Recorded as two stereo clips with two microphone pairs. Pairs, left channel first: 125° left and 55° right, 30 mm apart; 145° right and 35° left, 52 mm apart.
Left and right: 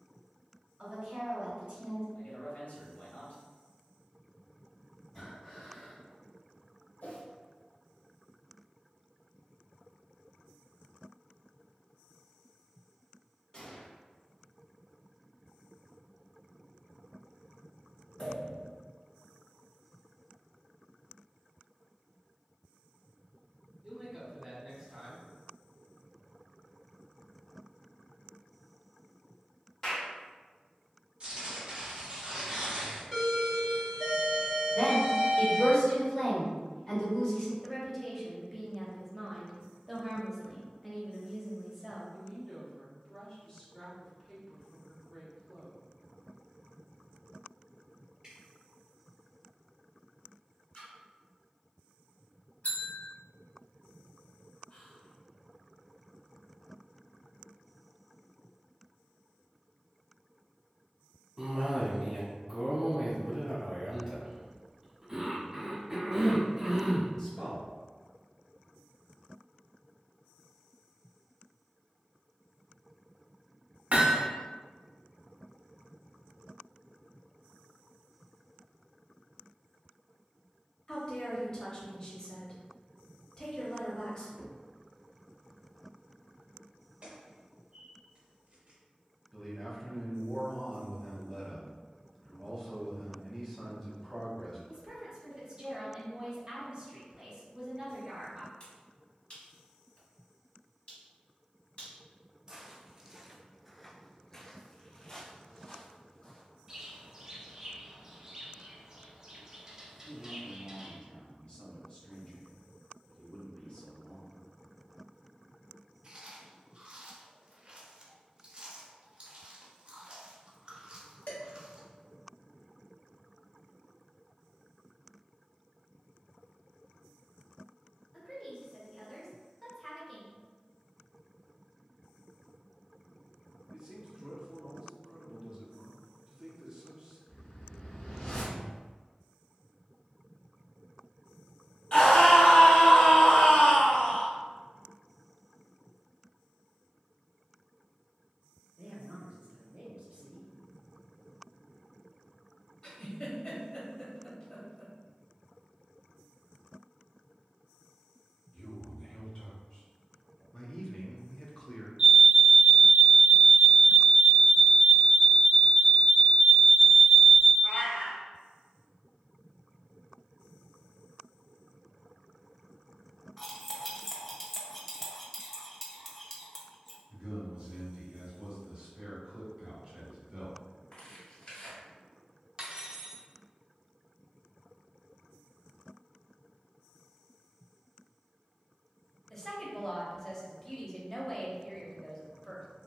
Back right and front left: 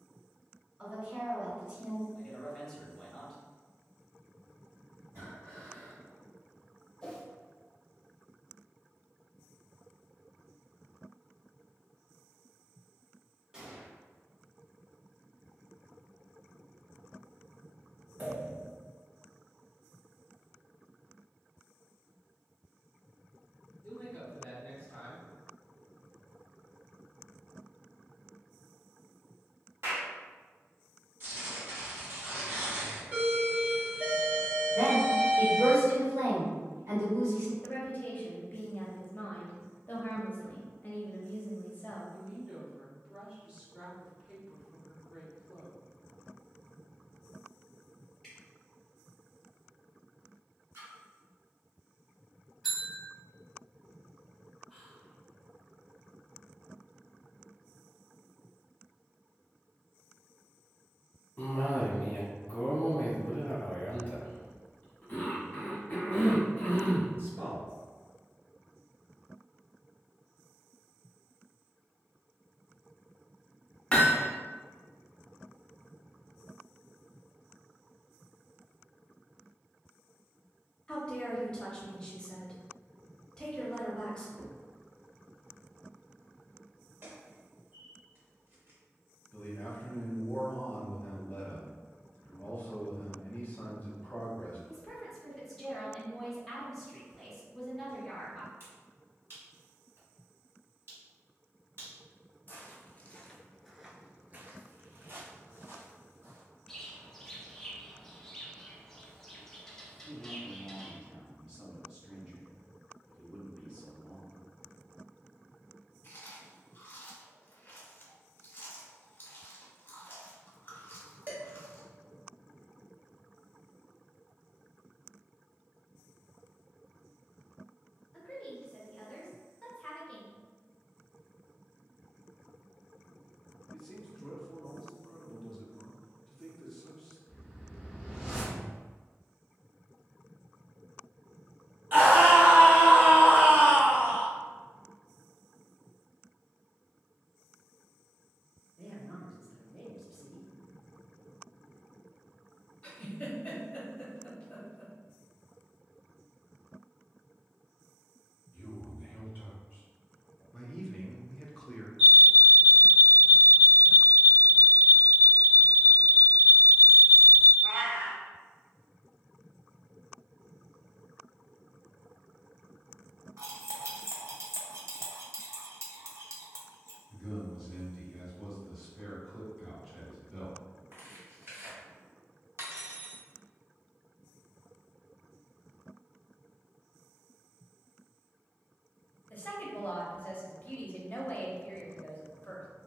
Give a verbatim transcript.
Of a Carol at the tin. I get a rough answer, why not? You'll make up for that next time. Then it burst into flame, and the woozy reputation beating out of his mind, though harmlessly, and even amusingly so. He leaned over and brushed a scrap of paper from her gray cloak. Madre mía, cómo me duele la garganta. Small. How dare you touch me, she said. Take your letter back, Sue. The afternoon wore on without let up, and also without any signs of progress. His preference for Fitzgerald and Moy's Adams Street place was another yard up. He went a long time, somewhat a stranger. He wouldn't be so long. The second Bulldog possessed beauties in no way inferior to those of the first.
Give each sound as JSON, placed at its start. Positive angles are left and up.
{"t": 0.8, "sound": "a woman speaking", "azimuth_deg": -25, "distance_m": 2.0}
{"t": 2.1, "sound": "a man speaking", "azimuth_deg": 125, "distance_m": 1.0}
{"t": 5.1, "sound": "breathing", "azimuth_deg": 45, "distance_m": 1.8}
{"t": 7.0, "sound": "a whoosh", "azimuth_deg": 140, "distance_m": 0.7}
{"t": 13.5, "sound": "a gunshot", "azimuth_deg": 95, "distance_m": 0.8}
{"t": 18.2, "sound": "a pop", "azimuth_deg": 70, "distance_m": 1.9}
{"t": 23.8, "sound": "a man speaking", "azimuth_deg": -105, "distance_m": 1.4}
{"t": 29.8, "sound": "a clap", "azimuth_deg": 55, "distance_m": 1.3}
{"t": 31.2, "sound": "tearing paper", "azimuth_deg": -10, "distance_m": 1.2}
{"t": 33.1, "sound": "a doorbell", "azimuth_deg": 30, "distance_m": 1.1}
{"t": 34.8, "sound": "a woman speaking", "azimuth_deg": 45, "distance_m": 1.6}
{"t": 37.6, "sound": "a woman speaking", "azimuth_deg": -145, "distance_m": 0.7}
{"t": 42.1, "sound": "a woman speaking", "azimuth_deg": 75, "distance_m": 1.1}
{"t": 48.2, "sound": "dripping", "azimuth_deg": -70, "distance_m": 1.2}
{"t": 50.7, "sound": "a splash", "azimuth_deg": 60, "distance_m": 2.0}
{"t": 52.6, "sound": "a bell", "azimuth_deg": 115, "distance_m": 1.5}
{"t": 54.7, "sound": "whispering", "azimuth_deg": 120, "distance_m": 1.0}
{"t": 61.4, "sound": "a cough", "azimuth_deg": -110, "distance_m": 1.1}
{"t": 67.2, "sound": "a man speaking", "azimuth_deg": 25, "distance_m": 1.7}
{"t": 73.9, "sound": "hammering", "azimuth_deg": -75, "distance_m": 0.7}
{"t": 80.9, "sound": "a woman speaking", "azimuth_deg": 160, "distance_m": 0.9}
{"t": 84.4, "sound": "a crack", "azimuth_deg": -15, "distance_m": 0.9}
{"t": 89.3, "sound": "a man speaking", "azimuth_deg": -165, "distance_m": 0.8}
{"t": 94.7, "sound": "a woman speaking", "azimuth_deg": -60, "distance_m": 1.2}
{"t": 98.6, "sound": "a finger snap", "azimuth_deg": 70, "distance_m": 1.7}
{"t": 102.5, "sound": "footsteps", "azimuth_deg": -110, "distance_m": 0.9}
{"t": 106.7, "sound": "a bird", "azimuth_deg": -80, "distance_m": 0.6}
{"t": 110.0, "sound": "a man speaking", "azimuth_deg": 100, "distance_m": 1.7}
{"t": 116.0, "sound": "chewing", "azimuth_deg": -100, "distance_m": 0.7}
{"t": 121.3, "sound": "dishes clattering", "azimuth_deg": 85, "distance_m": 1.4}
{"t": 128.1, "sound": "a woman speaking", "azimuth_deg": -175, "distance_m": 0.8}
{"t": 133.7, "sound": "a man speaking", "azimuth_deg": -65, "distance_m": 0.7}
{"t": 137.3, "sound": "a whoosh", "azimuth_deg": 100, "distance_m": 1.0}
{"t": 141.9, "sound": "a scream", "azimuth_deg": 75, "distance_m": 1.3}
{"t": 148.8, "sound": "a man speaking", "azimuth_deg": -50, "distance_m": 1.1}
{"t": 152.8, "sound": "a giggle", "azimuth_deg": 165, "distance_m": 0.8}
{"t": 158.5, "sound": "a man speaking", "azimuth_deg": 75, "distance_m": 1.9}
{"t": 160.5, "sound": "a man speaking", "azimuth_deg": 145, "distance_m": 0.6}
{"t": 162.0, "sound": "a fire alarm", "azimuth_deg": -50, "distance_m": 1.9}
{"t": 167.6, "sound": "a cat meowing", "azimuth_deg": 85, "distance_m": 1.2}
{"t": 173.4, "sound": "cutlery clinking", "azimuth_deg": 35, "distance_m": 0.5}
{"t": 177.1, "sound": "a man speaking", "azimuth_deg": -55, "distance_m": 1.4}
{"t": 180.9, "sound": "tearing paper", "azimuth_deg": 70, "distance_m": 1.6}
{"t": 182.6, "sound": "cutlery clinking", "azimuth_deg": 0, "distance_m": 0.5}
{"t": 189.3, "sound": "a woman speaking", "azimuth_deg": -170, "distance_m": 0.6}